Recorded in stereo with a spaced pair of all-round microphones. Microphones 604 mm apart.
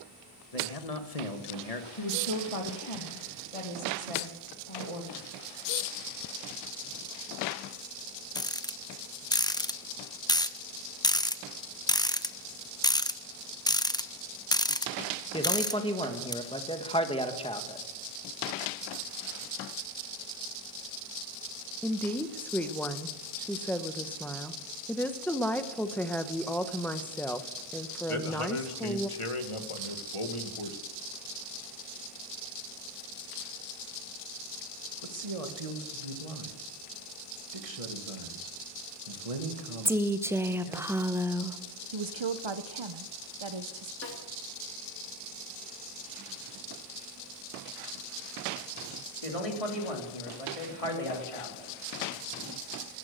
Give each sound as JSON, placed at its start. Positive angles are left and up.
{"t": 0.5, "sound": "a man speaking", "side_deg": 75, "distance_m": 1.7}
{"t": 2.0, "sound": "a woman speaking", "side_deg": 60, "distance_m": 2.5}
{"t": 8.3, "sound": "a rattle", "side_deg": 5, "distance_m": 0.5}
{"t": 15.3, "sound": "a man speaking", "side_deg": 10, "distance_m": 1.6}
{"t": 21.8, "sound": "a woman speaking", "side_deg": 5, "distance_m": 1.0}
{"t": 28.1, "sound": "a man speaking", "side_deg": 55, "distance_m": 1.7}
{"t": 35.0, "sound": "a man speaking", "side_deg": -65, "distance_m": 2.0}
{"t": 39.9, "sound": "a woman speaking", "side_deg": -5, "distance_m": 0.8}
{"t": 41.9, "sound": "a woman speaking", "side_deg": -50, "distance_m": 0.8}
{"t": 44.0, "sound": "a snare drum", "side_deg": -20, "distance_m": 3.0}
{"t": 49.2, "sound": "a man speaking", "side_deg": 65, "distance_m": 3.5}